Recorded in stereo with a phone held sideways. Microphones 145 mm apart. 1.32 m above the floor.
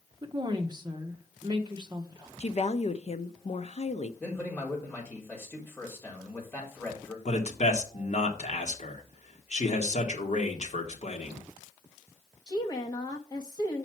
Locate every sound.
0.2 s a woman speaking: 30° right (ahead or behind), 1.2 m
2.4 s a woman speaking: 50° left (ahead or behind), 0.7 m
4.2 s a man speaking: 15° left (ahead or behind), 4 m
7.2 s a man speaking: 50° left (ahead or behind), 1.7 m
12.5 s a woman speaking: 30° left (ahead or behind), 1.5 m